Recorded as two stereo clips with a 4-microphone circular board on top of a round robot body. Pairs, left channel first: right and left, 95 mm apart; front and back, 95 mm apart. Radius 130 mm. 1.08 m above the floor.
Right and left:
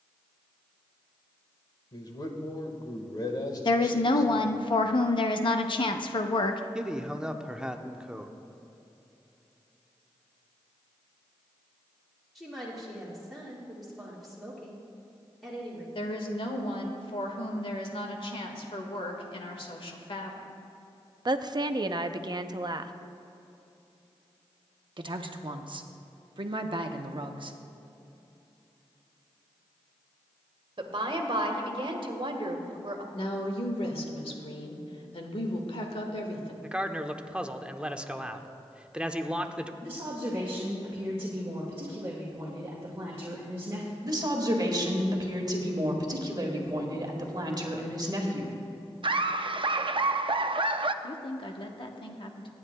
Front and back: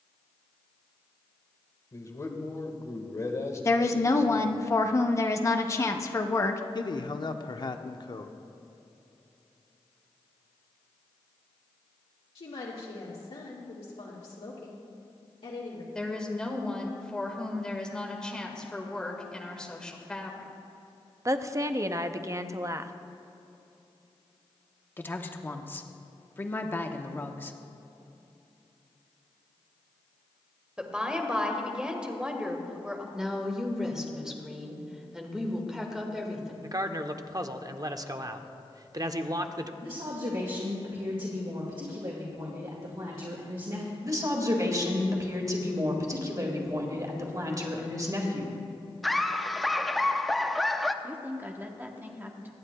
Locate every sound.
1.9 s a man speaking: 50° right, 1.5 m
3.6 s a woman speaking: 60° right, 0.7 m
6.8 s a man speaking: 10° left, 0.9 m
12.3 s a woman speaking: straight ahead, 2 m
15.9 s a woman speaking: 80° right, 1.7 m
21.2 s a woman speaking: 125° left, 0.6 m
25.0 s a woman speaking: 65° left, 1.0 m
30.8 s a woman speaking: 100° left, 1.6 m
33.1 s a woman speaking: 95° right, 1.7 m
36.6 s a man speaking: 165° left, 0.9 m
39.8 s a woman speaking: 150° left, 2 m
44.0 s a woman speaking: 130° left, 1.9 m
49.0 s laughter: 90° left, 0.8 m
51.0 s a woman speaking: 110° right, 1.0 m